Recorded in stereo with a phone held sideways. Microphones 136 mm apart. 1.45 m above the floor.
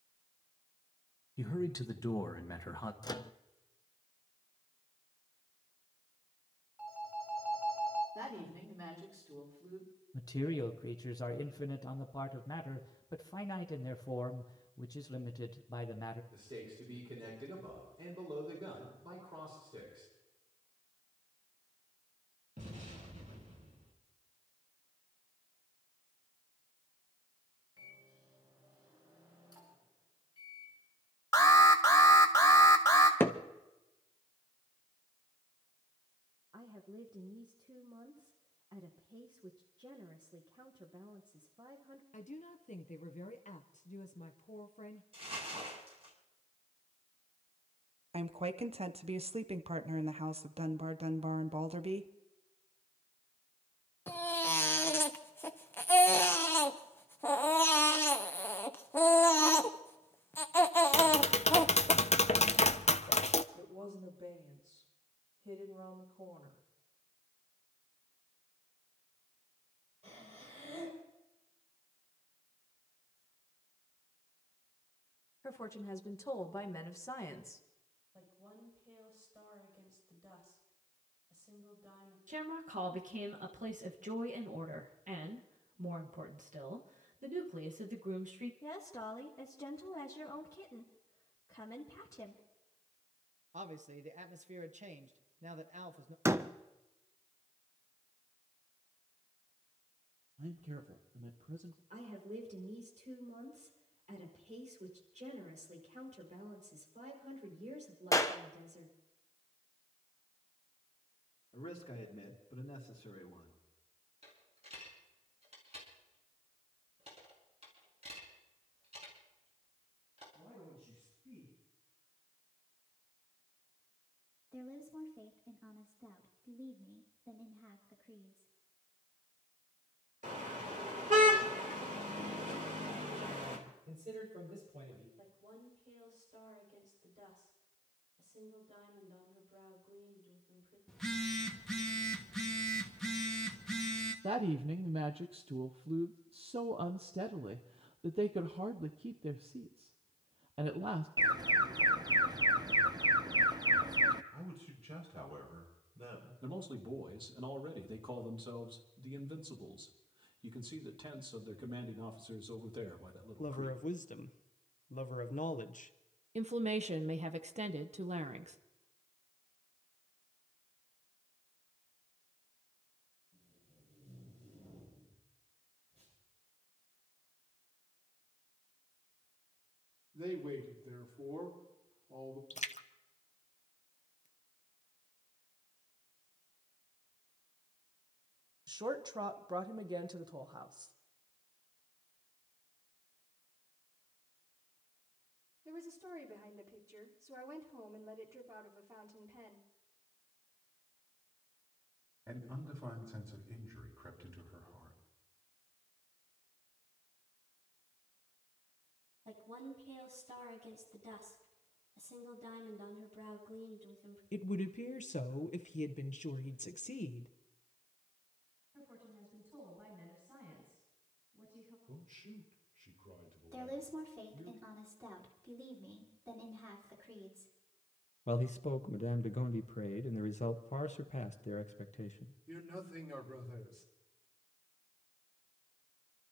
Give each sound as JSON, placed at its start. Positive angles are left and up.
{"t": 1.4, "sound": "a man speaking", "side_deg": 25, "distance_m": 1.1}
{"t": 3.0, "sound": "a microwave", "side_deg": 30, "distance_m": 0.5}
{"t": 6.8, "sound": "a phone ringing", "side_deg": -10, "distance_m": 4.0}
{"t": 8.2, "sound": "a woman speaking", "side_deg": -25, "distance_m": 3.5}
{"t": 10.1, "sound": "a man speaking", "side_deg": 30, "distance_m": 0.8}
{"t": 16.3, "sound": "a man speaking", "side_deg": -40, "distance_m": 4.5}
{"t": 22.6, "sound": "an explosion", "side_deg": -75, "distance_m": 4.0}
{"t": 27.8, "sound": "a microwave", "side_deg": -30, "distance_m": 8.5}
{"t": 31.3, "sound": "an alarm", "side_deg": 25, "distance_m": 2.0}
{"t": 33.2, "sound": "hammering", "side_deg": 15, "distance_m": 0.8}
{"t": 36.5, "sound": "a woman speaking", "side_deg": -35, "distance_m": 1.2}
{"t": 42.1, "sound": "a woman speaking", "side_deg": 70, "distance_m": 0.8}
{"t": 45.1, "sound": "crumpling", "side_deg": -50, "distance_m": 5.5}
{"t": 48.1, "sound": "a woman speaking", "side_deg": -55, "distance_m": 0.6}
{"t": 54.1, "sound": "a baby crying", "side_deg": 15, "distance_m": 0.7}
{"t": 60.9, "sound": "tapping", "side_deg": 60, "distance_m": 0.5}
{"t": 63.5, "sound": "a woman speaking", "side_deg": -50, "distance_m": 8.5}
{"t": 70.0, "sound": "breathing", "side_deg": -55, "distance_m": 5.5}
{"t": 75.4, "sound": "a woman speaking", "side_deg": 25, "distance_m": 1.3}
{"t": 78.1, "sound": "a woman speaking", "side_deg": -25, "distance_m": 7.0}
{"t": 82.3, "sound": "a woman speaking", "side_deg": -80, "distance_m": 1.4}
{"t": 88.6, "sound": "a woman speaking", "side_deg": 25, "distance_m": 1.4}
{"t": 93.5, "sound": "a man speaking", "side_deg": -70, "distance_m": 0.9}
{"t": 96.2, "sound": "a door slam", "side_deg": -20, "distance_m": 0.5}
{"t": 100.4, "sound": "a woman speaking", "side_deg": -65, "distance_m": 1.0}
{"t": 101.9, "sound": "a woman speaking", "side_deg": -70, "distance_m": 5.0}
{"t": 108.1, "sound": "a clap", "side_deg": 25, "distance_m": 0.9}
{"t": 111.5, "sound": "a man speaking", "side_deg": 55, "distance_m": 2.5}
{"t": 114.2, "sound": "a dropped coin", "side_deg": -55, "distance_m": 5.0}
{"t": 120.3, "sound": "a man speaking", "side_deg": -50, "distance_m": 9.0}
{"t": 124.5, "sound": "a woman speaking", "side_deg": -15, "distance_m": 2.0}
{"t": 130.2, "sound": "a car horn", "side_deg": -75, "distance_m": 3.0}
{"t": 133.9, "sound": "a man speaking", "side_deg": -80, "distance_m": 5.0}
{"t": 135.2, "sound": "a woman speaking", "side_deg": -75, "distance_m": 6.0}
{"t": 140.9, "sound": "a phone buzzing", "side_deg": 5, "distance_m": 1.9}
{"t": 144.2, "sound": "a woman speaking", "side_deg": -50, "distance_m": 0.6}
{"t": 151.2, "sound": "an alarm", "side_deg": -30, "distance_m": 0.6}
{"t": 154.3, "sound": "a man speaking", "side_deg": -55, "distance_m": 5.5}
{"t": 156.4, "sound": "a man speaking", "side_deg": -40, "distance_m": 2.0}
{"t": 163.4, "sound": "a man speaking", "side_deg": 80, "distance_m": 0.8}
{"t": 166.3, "sound": "a woman speaking", "side_deg": -65, "distance_m": 0.8}
{"t": 173.3, "sound": "tape being pulled", "side_deg": -60, "distance_m": 9.5}
{"t": 180.1, "sound": "a man speaking", "side_deg": -40, "distance_m": 3.5}
{"t": 182.5, "sound": "a splash", "side_deg": 65, "distance_m": 0.6}
{"t": 188.7, "sound": "a woman speaking", "side_deg": -35, "distance_m": 1.0}
{"t": 195.7, "sound": "a woman speaking", "side_deg": -25, "distance_m": 4.0}
{"t": 202.3, "sound": "a man speaking", "side_deg": -25, "distance_m": 4.0}
{"t": 209.2, "sound": "a woman speaking", "side_deg": -65, "distance_m": 9.5}
{"t": 214.3, "sound": "a woman speaking", "side_deg": 70, "distance_m": 0.8}
{"t": 218.7, "sound": "a woman speaking", "side_deg": -20, "distance_m": 7.0}
{"t": 221.9, "sound": "a man speaking", "side_deg": -85, "distance_m": 5.0}
{"t": 223.5, "sound": "a woman speaking", "side_deg": -25, "distance_m": 4.0}
{"t": 228.3, "sound": "a man speaking", "side_deg": 65, "distance_m": 1.1}
{"t": 232.5, "sound": "a man speaking", "side_deg": -20, "distance_m": 3.0}